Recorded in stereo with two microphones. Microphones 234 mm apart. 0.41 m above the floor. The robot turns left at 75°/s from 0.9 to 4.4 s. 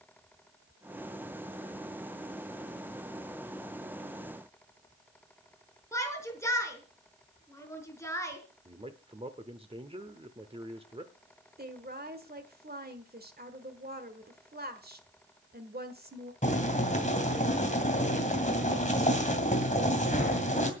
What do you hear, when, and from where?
5.9 s a shout: 10° left (ahead or behind), 4.5 m
8.7 s a man speaking: 25° right (ahead or behind), 0.9 m
11.6 s a woman speaking: 40° right (ahead or behind), 1.4 m
16.4 s boiling: 30° left (ahead or behind), 2.5 m